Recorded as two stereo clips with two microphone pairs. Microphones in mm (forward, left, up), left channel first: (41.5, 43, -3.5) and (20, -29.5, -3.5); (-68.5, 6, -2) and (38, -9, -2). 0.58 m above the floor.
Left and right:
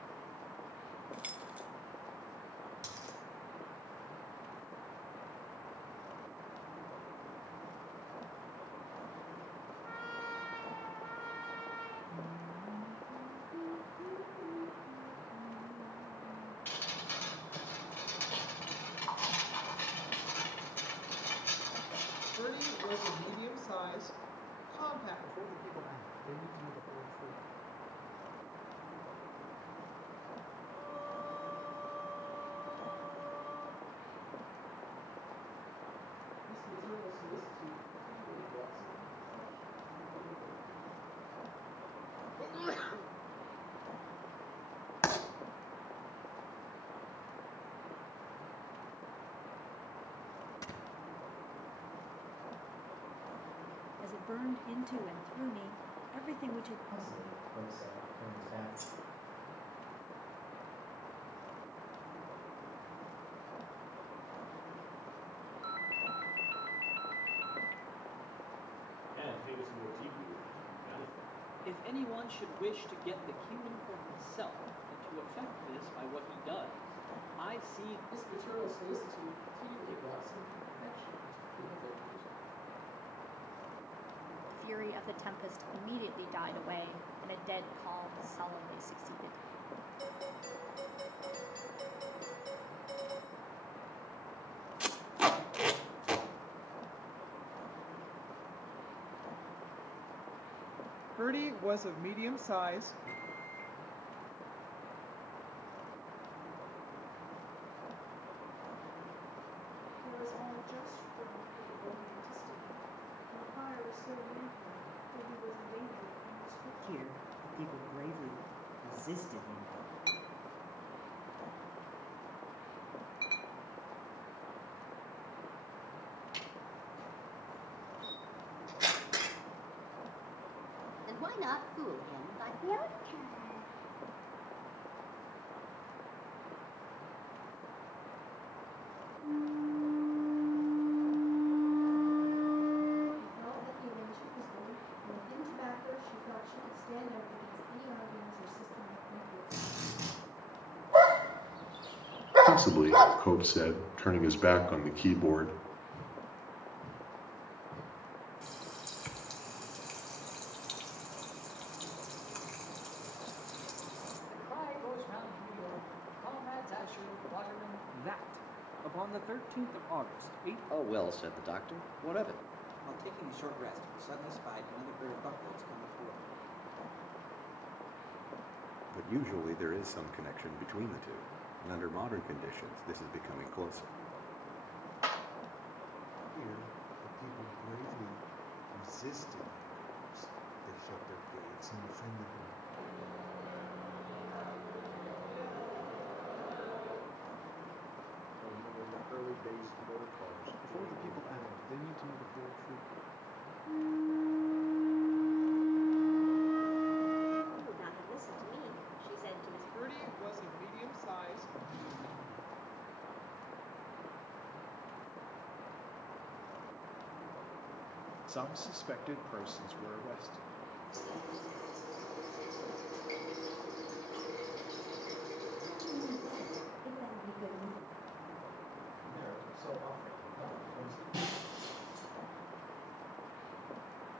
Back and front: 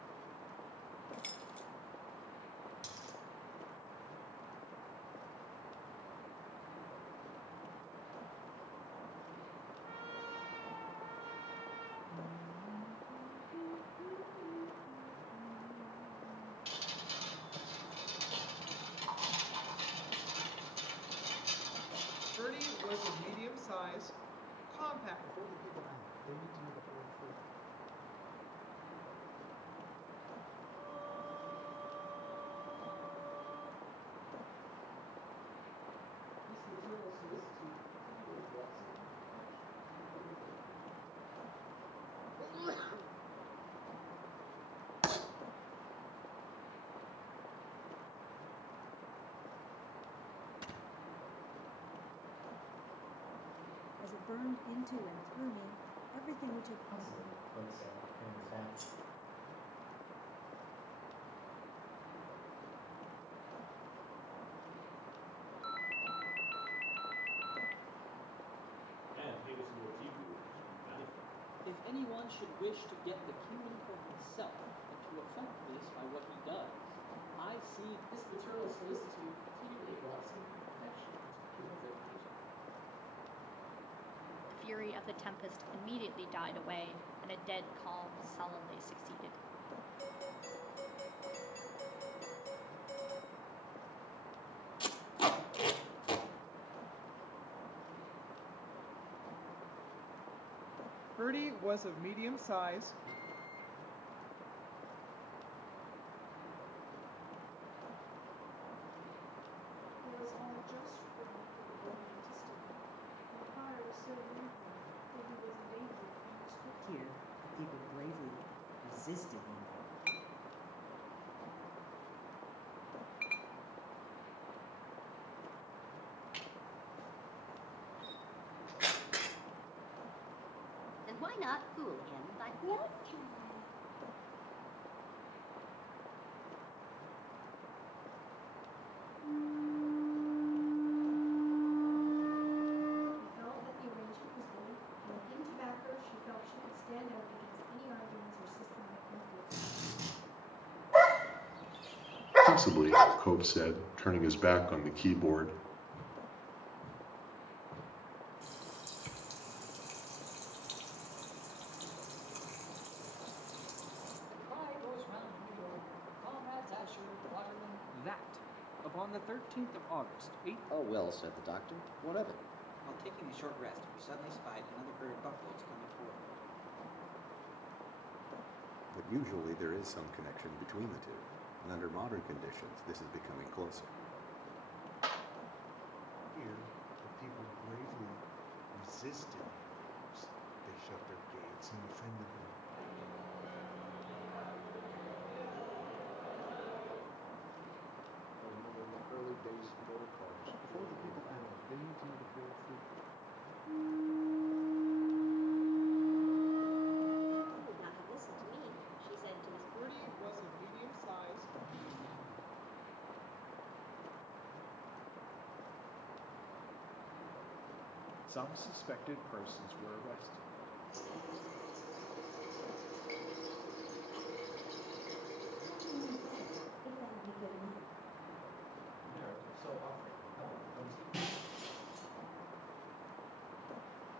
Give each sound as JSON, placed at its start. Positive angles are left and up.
{"t": 1.1, "sound": "keys jangling", "azimuth_deg": -145, "distance_m": 0.6}
{"t": 2.8, "sound": "a dropped coin", "azimuth_deg": -65, "distance_m": 3.5}
{"t": 9.8, "sound": "a trumpet", "azimuth_deg": -5, "distance_m": 5.0}
{"t": 12.1, "sound": "singing", "azimuth_deg": -115, "distance_m": 1.1}
{"t": 16.6, "sound": "dripping", "azimuth_deg": 10, "distance_m": 2.0}
{"t": 22.4, "sound": "a woman speaking", "azimuth_deg": 80, "distance_m": 2.0}
{"t": 25.2, "sound": "a man speaking", "azimuth_deg": -55, "distance_m": 1.6}
{"t": 30.6, "sound": "singing", "azimuth_deg": -50, "distance_m": 8.0}
{"t": 36.5, "sound": "a woman speaking", "azimuth_deg": -145, "distance_m": 6.0}
{"t": 42.4, "sound": "a sneeze", "azimuth_deg": 0, "distance_m": 0.7}
{"t": 45.0, "sound": "writing", "azimuth_deg": 15, "distance_m": 1.5}
{"t": 50.6, "sound": "snoring", "azimuth_deg": 35, "distance_m": 2.5}
{"t": 54.0, "sound": "a woman speaking", "azimuth_deg": -175, "distance_m": 0.8}
{"t": 56.9, "sound": "a man speaking", "azimuth_deg": -125, "distance_m": 3.5}
{"t": 58.8, "sound": "scissors", "azimuth_deg": -50, "distance_m": 8.5}
{"t": 65.6, "sound": "a ringtone", "azimuth_deg": -110, "distance_m": 0.9}
{"t": 69.1, "sound": "a man speaking", "azimuth_deg": -75, "distance_m": 7.0}
{"t": 71.7, "sound": "a man speaking", "azimuth_deg": 155, "distance_m": 1.1}
{"t": 78.1, "sound": "a woman speaking", "azimuth_deg": -70, "distance_m": 7.5}
{"t": 84.5, "sound": "a woman speaking", "azimuth_deg": -115, "distance_m": 0.7}
{"t": 90.0, "sound": "a doorbell", "azimuth_deg": -125, "distance_m": 4.0}
{"t": 94.8, "sound": "tape being pulled", "azimuth_deg": -175, "distance_m": 1.5}
{"t": 101.2, "sound": "a woman speaking", "azimuth_deg": -65, "distance_m": 0.7}
{"t": 103.1, "sound": "a microwave", "azimuth_deg": 20, "distance_m": 0.6}
{"t": 110.0, "sound": "a woman speaking", "azimuth_deg": -60, "distance_m": 6.5}
{"t": 116.8, "sound": "a man speaking", "azimuth_deg": -145, "distance_m": 1.1}
{"t": 120.1, "sound": "a clink", "azimuth_deg": -85, "distance_m": 0.8}
{"t": 126.3, "sound": "a camera shutter", "azimuth_deg": -85, "distance_m": 9.5}
{"t": 131.1, "sound": "a woman speaking", "azimuth_deg": -115, "distance_m": 1.3}
{"t": 132.6, "sound": "a child speaking", "azimuth_deg": 140, "distance_m": 0.5}
{"t": 139.2, "sound": "a flute", "azimuth_deg": -130, "distance_m": 4.5}
{"t": 143.2, "sound": "a woman speaking", "azimuth_deg": -100, "distance_m": 7.0}
{"t": 149.5, "sound": "a drill", "azimuth_deg": -65, "distance_m": 5.0}
{"t": 150.9, "sound": "a dog barking", "azimuth_deg": -100, "distance_m": 1.1}
{"t": 152.4, "sound": "a man speaking", "azimuth_deg": 110, "distance_m": 1.3}
{"t": 155.9, "sound": "a thud", "azimuth_deg": -75, "distance_m": 7.0}
{"t": 158.4, "sound": "a running tap", "azimuth_deg": -5, "distance_m": 2.5}
{"t": 164.3, "sound": "a man speaking", "azimuth_deg": 10, "distance_m": 4.5}
{"t": 167.9, "sound": "a man speaking", "azimuth_deg": -120, "distance_m": 0.7}
{"t": 170.7, "sound": "a man speaking", "azimuth_deg": 145, "distance_m": 0.9}
{"t": 172.8, "sound": "a man speaking", "azimuth_deg": -110, "distance_m": 1.7}
{"t": 178.9, "sound": "a man speaking", "azimuth_deg": -60, "distance_m": 0.9}
{"t": 185.0, "sound": "a clap", "azimuth_deg": -65, "distance_m": 2.5}
{"t": 186.3, "sound": "a man speaking", "azimuth_deg": 80, "distance_m": 1.5}
{"t": 192.6, "sound": "a microwave", "azimuth_deg": -100, "distance_m": 9.5}
{"t": 198.4, "sound": "a man speaking", "azimuth_deg": -155, "distance_m": 1.3}
{"t": 200.6, "sound": "a man speaking", "azimuth_deg": 0, "distance_m": 1.1}
{"t": 203.7, "sound": "a flute", "azimuth_deg": -10, "distance_m": 1.1}
{"t": 207.5, "sound": "a woman speaking", "azimuth_deg": 10, "distance_m": 1.7}
{"t": 209.7, "sound": "a woman speaking", "azimuth_deg": -5, "distance_m": 2.0}
{"t": 211.6, "sound": "a drawer", "azimuth_deg": -90, "distance_m": 5.5}
{"t": 218.3, "sound": "a man speaking", "azimuth_deg": -160, "distance_m": 1.0}
{"t": 220.9, "sound": "a running tap", "azimuth_deg": -75, "distance_m": 8.0}
{"t": 225.6, "sound": "a woman speaking", "azimuth_deg": -125, "distance_m": 3.5}
{"t": 229.0, "sound": "a man speaking", "azimuth_deg": -110, "distance_m": 6.5}
{"t": 231.1, "sound": "breaking glass", "azimuth_deg": -95, "distance_m": 5.0}